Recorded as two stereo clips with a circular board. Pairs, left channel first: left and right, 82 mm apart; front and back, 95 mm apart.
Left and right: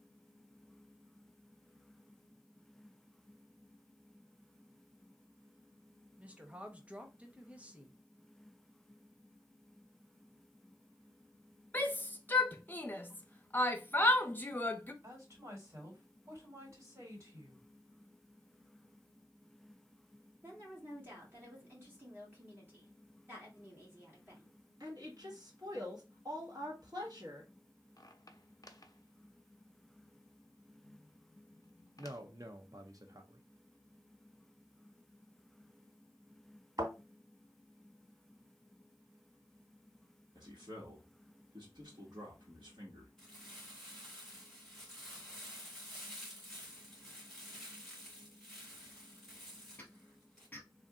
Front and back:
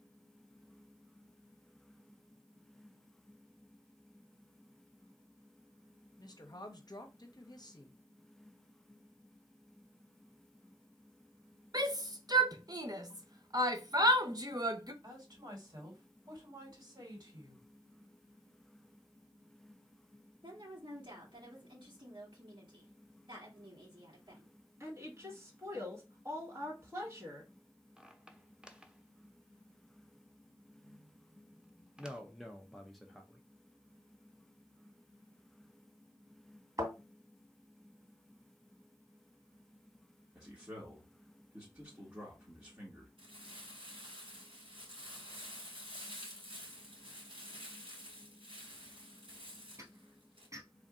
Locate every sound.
6.2 s a woman speaking: 20° right, 0.8 m
11.7 s a shout: 150° left, 0.7 m
15.0 s a woman speaking: 135° right, 2.5 m
20.4 s a woman speaking: 150° right, 2 m
24.8 s a woman speaking: 120° right, 2 m
28.0 s a squeak: 105° left, 0.5 m
32.0 s a man speaking: 85° right, 0.5 m
36.8 s a thud: 130° right, 2.5 m
40.4 s a man speaking: 115° right, 1.5 m
43.2 s crumpling: straight behind, 2 m
49.8 s footsteps: 150° left, 1.2 m